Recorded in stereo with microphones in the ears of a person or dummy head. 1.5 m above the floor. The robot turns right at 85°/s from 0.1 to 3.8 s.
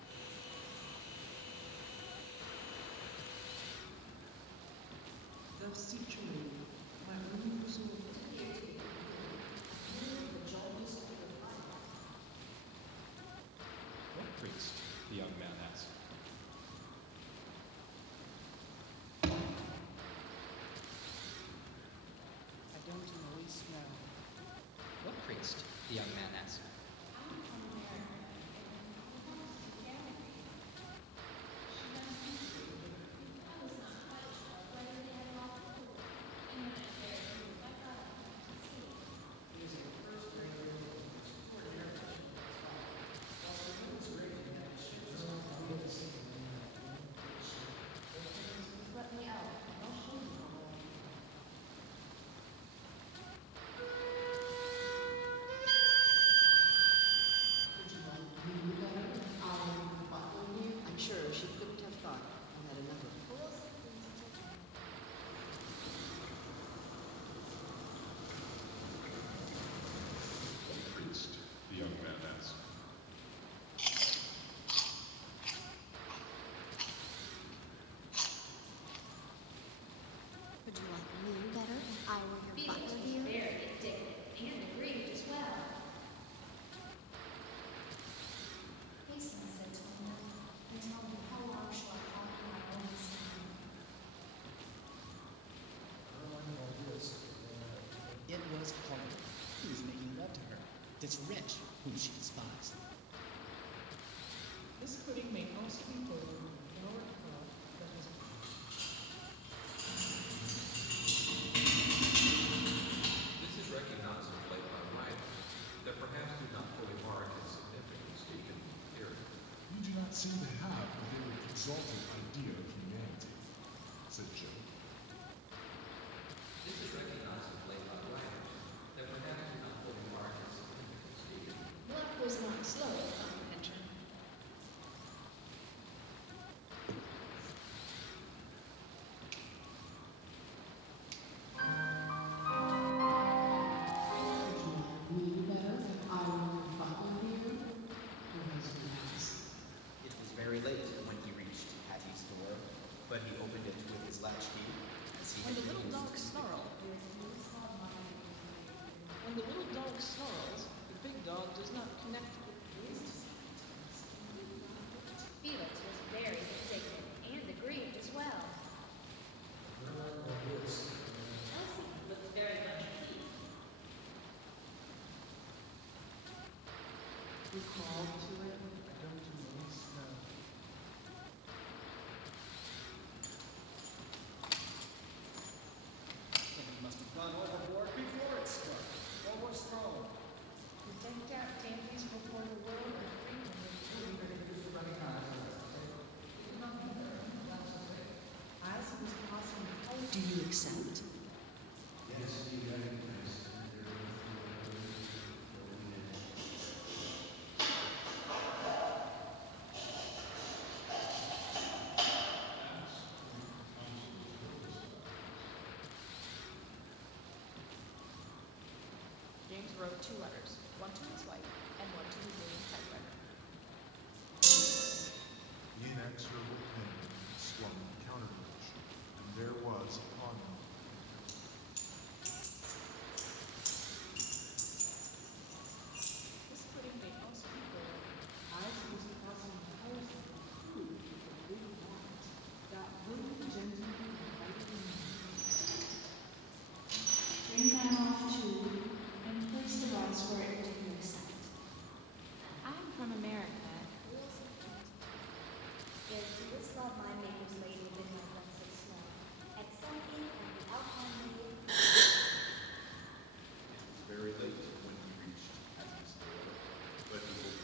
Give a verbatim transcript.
That's the truth. My earning also plays a big role. Here, the job is to provide. What priest? The young man asked. I don't always know. What priest? The young man asked. I'm from America, and my boss is a Canadian. She does research, but if I was not quite sure whether they had lost hope, and when I shared news, I thought I had to say it. It is a first burial of an extraordinary ship that was found. Whilst we know it's wrecked and that the ship was on the way to somewhere, any which ship? Openness, just let me out, and I'll show you how well I know. Would you like me there? Our butler here? I'm sure she couldn't have thought you had another. Who else brings children here? What priest? The young man asked. Would you like me better if I were your Felix butler was here? Very indignant and aggrieved as well. Hasten, said Tonia, and tell me, how long shall I haunt my own son? Caroline Valdez ran out of pain. It was horrible. He was making love to her, this wretch whom she despised. This pudding may also be boiled in a flour curd that has This is recognizable late by writers that perhaps do not fully mark its significance to economic theory. You do not seem to have a very exalted idea of humanity, said Joe. This is recognizable late by writers that perhaps do not fully mark its significance to economic. Gluck was not slow of comprehension. Would you like me better if I were your butler here? Her husband asked. It was very late when he reached Hattie's door, but he opened it with his latchkey, as he When had the been little used dog to snarled, There is no small market in today, dear. When the little dog snarls, the big dog does not connect it. Raise his hackles, and we got hurt. Felix was very indignant and aggrieved as well. Caroline Valdez ran out. Elsie looked very much pleased. Who crawled to it? I don't in the least know. Then he must have gone overboard before it struck, or was thrown. Detective before the world are frequently. No detectives to recognize unless detected. It did not hinder him from unsuspecting. As he was crossing the house. Do you accept? Yes, he recognized that there were four others there, going in. That's quite the council's notice left, isn't it? James wrote two letters, one to his wife and one to his waiting typewriter. The inexorable pendulum had swung the countercrunch, and there was upon him an urgent. This pudding may also be boiled in. As he was crossing the house at the croup of the big rat, that ruddy gentleman invited him in. Bring that off too, and place the rice where it didn't accept. I'm from America. Who else brings children? There are two small mine makers laid within my dunks of snow, and second at the Alpine maid. It was very late when he reached Hattie's door, but he opened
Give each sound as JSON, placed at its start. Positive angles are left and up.
{"t": 5.6, "sound": "a woman speaking", "side_deg": -80, "distance_m": 1.4}
{"t": 8.1, "sound": "a woman speaking", "side_deg": 70, "distance_m": 4.0}
{"t": 14.1, "sound": "a man speaking", "side_deg": -40, "distance_m": 0.7}
{"t": 19.2, "sound": "a thud", "side_deg": -40, "distance_m": 1.2}
{"t": 22.7, "sound": "a man speaking", "side_deg": 25, "distance_m": 0.7}
{"t": 25.0, "sound": "a man speaking", "side_deg": 55, "distance_m": 0.9}
{"t": 27.1, "sound": "a woman speaking", "side_deg": 50, "distance_m": 4.5}
{"t": 33.5, "sound": "a woman speaking", "side_deg": 10, "distance_m": 4.5}
{"t": 39.5, "sound": "a man speaking", "side_deg": 70, "distance_m": 3.5}
{"t": 44.9, "sound": "a man speaking", "side_deg": 20, "distance_m": 2.5}
{"t": 48.8, "sound": "a woman speaking", "side_deg": -5, "distance_m": 3.0}
{"t": 53.7, "sound": "a flute", "side_deg": 50, "distance_m": 2.5}
{"t": 55.5, "sound": "a flute", "side_deg": -40, "distance_m": 0.6}
{"t": 57.8, "sound": "a woman speaking", "side_deg": 85, "distance_m": 4.0}
{"t": 60.8, "sound": "a man speaking", "side_deg": 25, "distance_m": 1.2}
{"t": 63.3, "sound": "a woman speaking", "side_deg": 0, "distance_m": 1.2}
{"t": 65.2, "sound": "a zipper", "side_deg": 65, "distance_m": 1.5}
{"t": 70.6, "sound": "a man speaking", "side_deg": 55, "distance_m": 1.6}
{"t": 73.8, "sound": "chewing", "side_deg": 10, "distance_m": 0.6}
{"t": 80.7, "sound": "a woman speaking", "side_deg": 70, "distance_m": 0.5}
{"t": 82.6, "sound": "a woman speaking", "side_deg": 50, "distance_m": 2.5}
{"t": 89.1, "sound": "a woman speaking", "side_deg": 70, "distance_m": 2.5}
{"t": 95.9, "sound": "a man speaking", "side_deg": 20, "distance_m": 2.5}
{"t": 98.3, "sound": "a man speaking", "side_deg": -45, "distance_m": 0.8}
{"t": 104.8, "sound": "a woman speaking", "side_deg": -40, "distance_m": 1.3}
{"t": 108.2, "sound": "a rattle", "side_deg": 70, "distance_m": 3.5}
{"t": 113.4, "sound": "a man speaking", "side_deg": 60, "distance_m": 2.5}
{"t": 119.7, "sound": "a man speaking", "side_deg": 85, "distance_m": 0.9}
{"t": 126.6, "sound": "a man speaking", "side_deg": 65, "distance_m": 4.0}
{"t": 131.8, "sound": "a woman speaking", "side_deg": -50, "distance_m": 1.2}
{"t": 136.9, "sound": "a finger snap", "side_deg": -75, "distance_m": 0.7}
{"t": 141.5, "sound": "a piano", "side_deg": 70, "distance_m": 4.5}
{"t": 144.4, "sound": "a woman speaking", "side_deg": 75, "distance_m": 1.9}
{"t": 150.0, "sound": "a man speaking", "side_deg": 55, "distance_m": 1.2}
{"t": 155.4, "sound": "a woman speaking", "side_deg": -45, "distance_m": 0.8}
{"t": 156.8, "sound": "a woman speaking", "side_deg": 40, "distance_m": 2.0}
{"t": 159.2, "sound": "a woman speaking", "side_deg": 20, "distance_m": 1.2}
{"t": 162.6, "sound": "a woman speaking", "side_deg": 75, "distance_m": 3.5}
{"t": 165.4, "sound": "a woman speaking", "side_deg": 45, "distance_m": 1.0}
{"t": 169.6, "sound": "a man speaking", "side_deg": 80, "distance_m": 2.5}
{"t": 171.5, "sound": "a woman speaking", "side_deg": 75, "distance_m": 4.5}
{"t": 177.5, "sound": "a woman speaking", "side_deg": -5, "distance_m": 2.0}
{"t": 178.9, "sound": "a man speaking", "side_deg": 20, "distance_m": 1.2}
{"t": 183.2, "sound": "keys jangling", "side_deg": 25, "distance_m": 0.5}
{"t": 186.6, "sound": "a woman speaking", "side_deg": -45, "distance_m": 1.0}
{"t": 190.8, "sound": "a woman speaking", "side_deg": -30, "distance_m": 1.7}
{"t": 193.9, "sound": "a man speaking", "side_deg": 80, "distance_m": 2.5}
{"t": 198.6, "sound": "a woman speaking", "side_deg": 40, "distance_m": 1.4}
{"t": 200.1, "sound": "a woman speaking", "side_deg": -50, "distance_m": 0.8}
{"t": 202.0, "sound": "a man speaking", "side_deg": 85, "distance_m": 4.5}
{"t": 206.1, "sound": "chopping", "side_deg": 20, "distance_m": 5.0}
{"t": 212.6, "sound": "a man speaking", "side_deg": 80, "distance_m": 4.5}
{"t": 219.5, "sound": "a woman speaking", "side_deg": -5, "distance_m": 1.1}
{"t": 224.4, "sound": "a chime", "side_deg": -85, "distance_m": 0.9}
{"t": 225.8, "sound": "a man speaking", "side_deg": 80, "distance_m": 1.0}
{"t": 231.3, "sound": "keys jangling", "side_deg": 70, "distance_m": 1.8}
{"t": 236.5, "sound": "a woman speaking", "side_deg": 60, "distance_m": 1.1}
{"t": 238.5, "sound": "a woman speaking", "side_deg": 25, "distance_m": 2.0}
{"t": 245.2, "sound": "dishes clattering", "side_deg": -45, "distance_m": 1.1}
{"t": 247.5, "sound": "a woman speaking", "side_deg": 30, "distance_m": 3.5}
{"t": 250.6, "sound": "a woman speaking", "side_deg": 5, "distance_m": 3.0}
{"t": 252.6, "sound": "a woman speaking", "side_deg": -5, "distance_m": 1.3}
{"t": 254.0, "sound": "a woman speaking", "side_deg": 50, "distance_m": 3.0}
{"t": 256.1, "sound": "a woman speaking", "side_deg": -25, "distance_m": 1.6}
{"t": 261.7, "sound": "a gasp", "side_deg": -35, "distance_m": 0.9}
{"t": 263.7, "sound": "a man speaking", "side_deg": 50, "distance_m": 1.6}